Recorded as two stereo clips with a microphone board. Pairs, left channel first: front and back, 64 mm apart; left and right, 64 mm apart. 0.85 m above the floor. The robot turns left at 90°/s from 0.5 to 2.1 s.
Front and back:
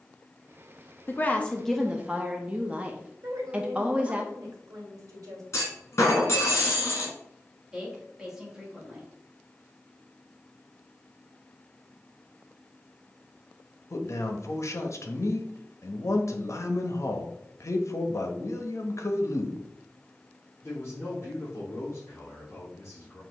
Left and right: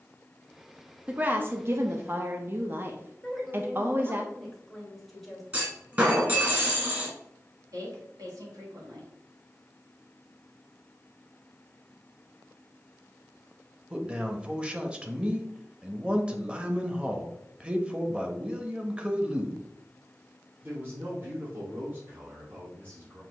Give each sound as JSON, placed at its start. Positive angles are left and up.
{"t": 1.1, "sound": "a woman speaking", "azimuth_deg": -25, "distance_m": 0.5}
{"t": 3.2, "sound": "a woman speaking", "azimuth_deg": 180, "distance_m": 1.8}
{"t": 5.5, "sound": "a clunk", "azimuth_deg": -35, "distance_m": 1.7}
{"t": 7.7, "sound": "a woman speaking", "azimuth_deg": -100, "distance_m": 1.7}
{"t": 13.9, "sound": "a man speaking", "azimuth_deg": -20, "distance_m": 0.7}
{"t": 20.6, "sound": "a man speaking", "azimuth_deg": -35, "distance_m": 2.5}